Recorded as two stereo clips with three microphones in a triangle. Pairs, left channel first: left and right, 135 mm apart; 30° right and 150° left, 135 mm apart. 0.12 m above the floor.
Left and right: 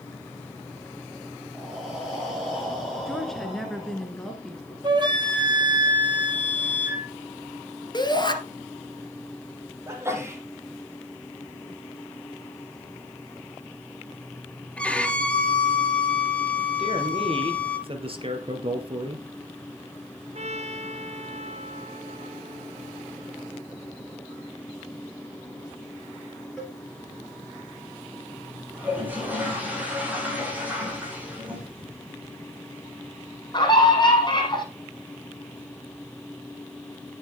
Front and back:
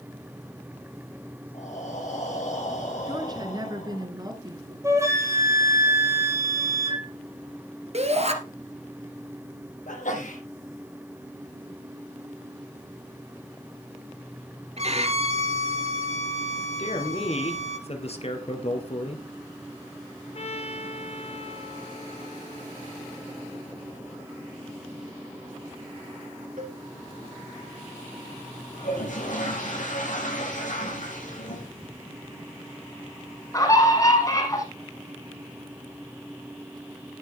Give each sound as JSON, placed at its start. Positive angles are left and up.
{"t": 1.5, "sound": "breathing", "azimuth_deg": 0, "distance_m": 6.0}
{"t": 3.1, "sound": "a woman speaking", "azimuth_deg": 175, "distance_m": 1.8}
{"t": 4.8, "sound": "a flute", "azimuth_deg": -140, "distance_m": 2.5}
{"t": 7.9, "sound": "a shout", "azimuth_deg": 135, "distance_m": 2.5}
{"t": 9.9, "sound": "a sneeze", "azimuth_deg": -20, "distance_m": 4.0}
{"t": 14.8, "sound": "a violin", "azimuth_deg": 170, "distance_m": 1.5}
{"t": 16.8, "sound": "a man speaking", "azimuth_deg": -55, "distance_m": 3.0}
{"t": 20.3, "sound": "a trumpet", "azimuth_deg": -65, "distance_m": 1.3}
{"t": 26.6, "sound": "a cowbell", "azimuth_deg": 175, "distance_m": 8.0}
{"t": 28.8, "sound": "a toilet flushing", "azimuth_deg": -15, "distance_m": 5.5}
{"t": 33.5, "sound": "a scream", "azimuth_deg": 35, "distance_m": 5.0}